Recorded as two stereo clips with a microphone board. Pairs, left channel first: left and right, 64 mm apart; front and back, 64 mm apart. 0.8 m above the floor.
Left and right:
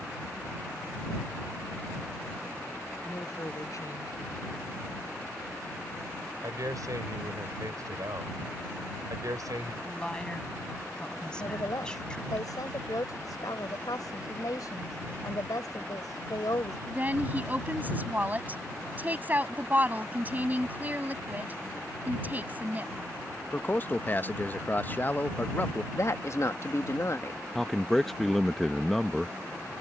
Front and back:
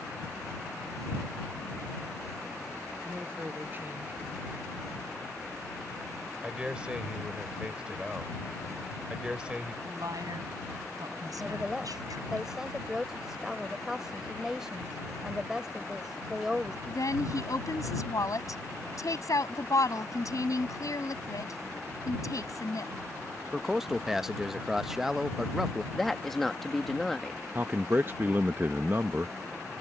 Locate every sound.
3.0 s a woman speaking: 125° left
6.4 s a man speaking: 105° right
9.8 s a woman speaking: 165° left
11.4 s a woman speaking: 100° left
16.9 s a woman speaking: 30° right
23.5 s a man speaking: 105° left
25.9 s a woman speaking: 85° left
27.6 s a man speaking: 170° left